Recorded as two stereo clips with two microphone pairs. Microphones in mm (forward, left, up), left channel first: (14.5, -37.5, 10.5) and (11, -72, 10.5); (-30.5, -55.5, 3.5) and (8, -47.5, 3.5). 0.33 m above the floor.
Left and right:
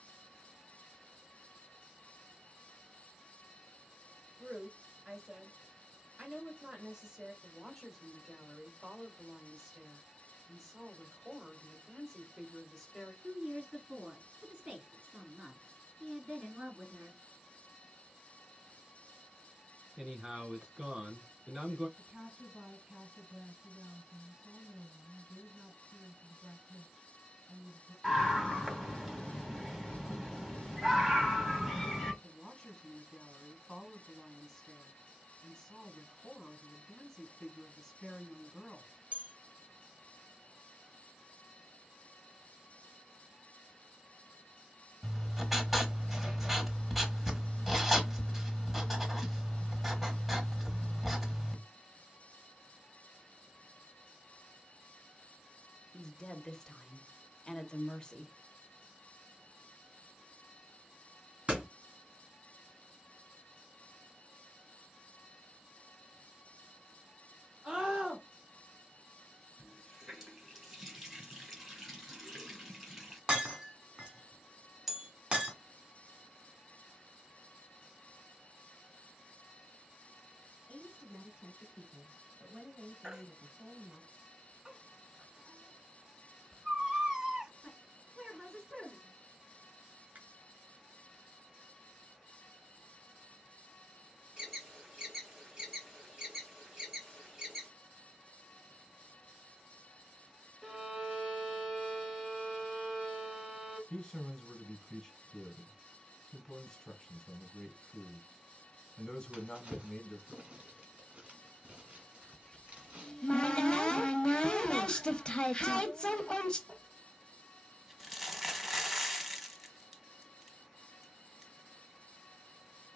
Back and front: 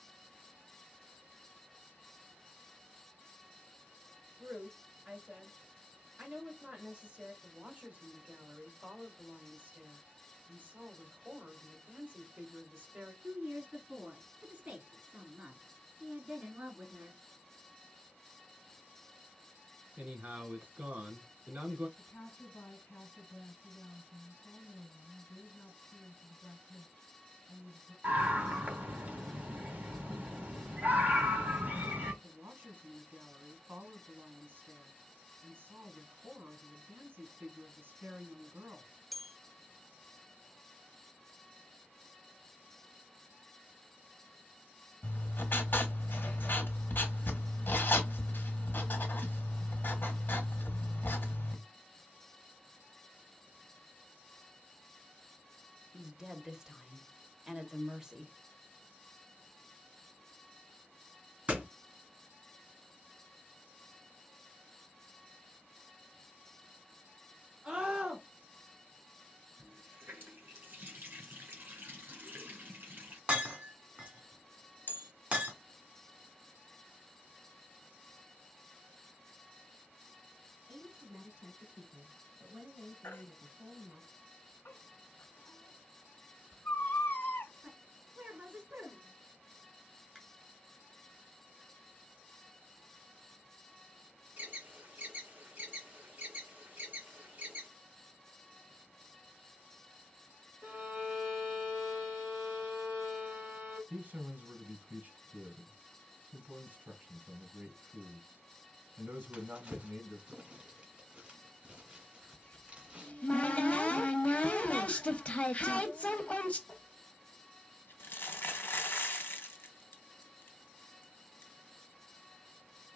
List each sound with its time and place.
4.4 s a woman speaking: 30° right, 1.7 m
7.4 s a woman speaking: 10° right, 1.9 m
13.2 s a woman speaking: 45° right, 3.5 m
20.0 s a man speaking: 30° right, 2.5 m
22.0 s a woman speaking: 155° right, 1.7 m
28.0 s a scream: 20° right, 2.5 m
32.2 s a woman speaking: 5° right, 2 m
39.1 s a bell: 75° right, 0.6 m
45.0 s writing: 175° right, 1.1 m
55.9 s a woman speaking: 55° left, 0.9 m
61.5 s a door slam: 45° right, 3 m
67.6 s a scream: 55° right, 2.5 m
69.6 s a running tap: 15° right, 2.5 m
73.3 s breaking glass: 35° right, 2 m
74.9 s a bell: 175° right, 0.9 m
80.7 s a woman speaking: 30° right, 3 m
83.0 s a baby crying: 165° right, 0.9 m
87.6 s a woman speaking: 35° right, 3.5 m
90.2 s a finger snap: 80° right, 1.2 m
94.4 s an alarm: 30° right, 3 m
100.6 s a violin: 20° right, 3 m
103.9 s a man speaking: 10° left, 1.8 m
109.3 s a drawer: 45° right, 1.8 m
112.3 s a cupboard door: 145° left, 0.6 m
116.7 s crumpling: straight behind, 0.9 m